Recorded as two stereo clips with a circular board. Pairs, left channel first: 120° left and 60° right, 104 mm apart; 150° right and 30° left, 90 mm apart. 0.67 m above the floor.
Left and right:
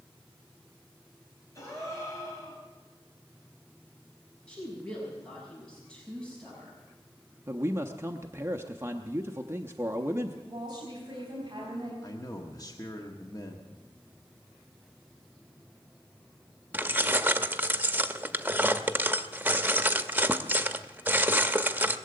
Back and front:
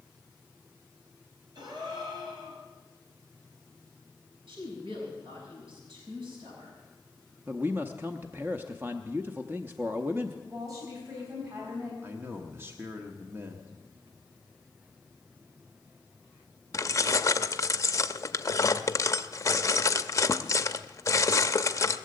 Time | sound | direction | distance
1.6 | a gasp | 60° left | 6.5 m
4.5 | a woman speaking | 40° left | 6.5 m
7.5 | a man speaking | 15° right | 0.7 m
10.4 | a woman speaking | 15° right | 4 m
12.0 | a man speaking | 85° left | 1.3 m
16.7 | keys jangling | 120° right | 0.6 m